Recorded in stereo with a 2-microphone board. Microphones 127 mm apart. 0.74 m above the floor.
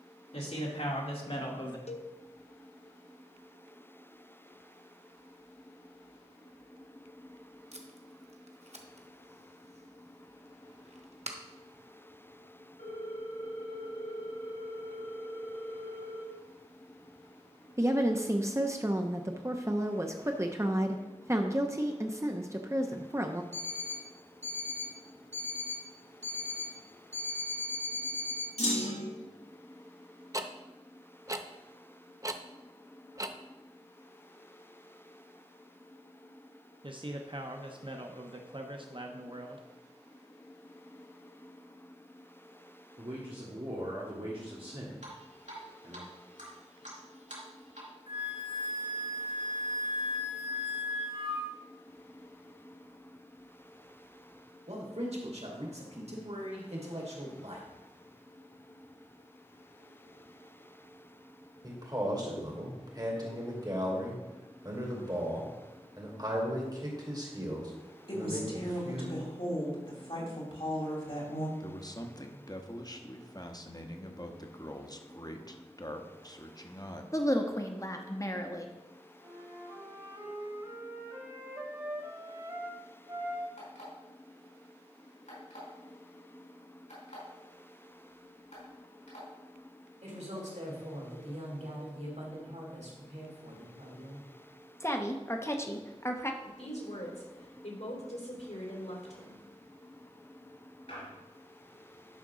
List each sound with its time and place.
0.3 s a man speaking: 65° left (ahead or behind), 2.5 m; by 1.8 s 35° left (ahead or behind), 1.3 m
1.9 s a cowbell: 65° left (ahead or behind), 0.7 m
7.7 s tape being pulled: 65° right (ahead or behind), 1.0 m
12.8 s a ringtone: 80° left, 4.5 m
17.8 s a woman speaking: 25° right (ahead or behind), 0.6 m
23.5 s an alarm clock: 75° right (ahead or behind), 3.5 m
28.6 s a clunk: 70° left (ahead or behind), 2.5 m
30.3 s ticking: 25° right (ahead or behind), 0.5 m
36.8 s a man speaking: 45° right (ahead or behind), 0.7 m
43.0 s a man speaking: 45° right (ahead or behind), 1.5 m
45.0 s dripping: 85° right, 3 m
48.1 s a flute: 50° right (ahead or behind), 1.9 m
54.7 s a man speaking: 65° right (ahead or behind), 2.5 m
61.6 s a man speaking: 35° right (ahead or behind), 2.5 m
68.1 s a woman speaking: 50° left (ahead or behind), 3 m
71.6 s a man speaking: 35° left (ahead or behind), 0.9 m
77.1 s a woman speaking: 25° left (ahead or behind), 0.8 m
79.2 s a flute: 35° right (ahead or behind), 2.5 m
83.6 s an alarm clock: 85° left, 4.5 m
90.0 s a woman speaking: 80° right, 3 m
94.8 s a woman speaking: 20° left (ahead or behind), 0.8 m
96.4 s a woman speaking: 75° left (ahead or behind), 3 m
100.9 s a squeak: 60° left (ahead or behind), 4 m